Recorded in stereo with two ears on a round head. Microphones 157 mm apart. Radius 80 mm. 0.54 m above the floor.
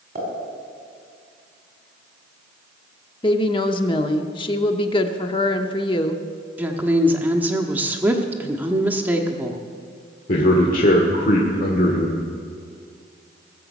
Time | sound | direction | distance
0.1 | a pop | 45° right (ahead or behind) | 5 m
3.2 | a woman speaking | 30° left (ahead or behind) | 0.9 m
6.6 | a woman speaking | 10° right (ahead or behind) | 1.2 m
10.3 | a man speaking | 55° left (ahead or behind) | 1.6 m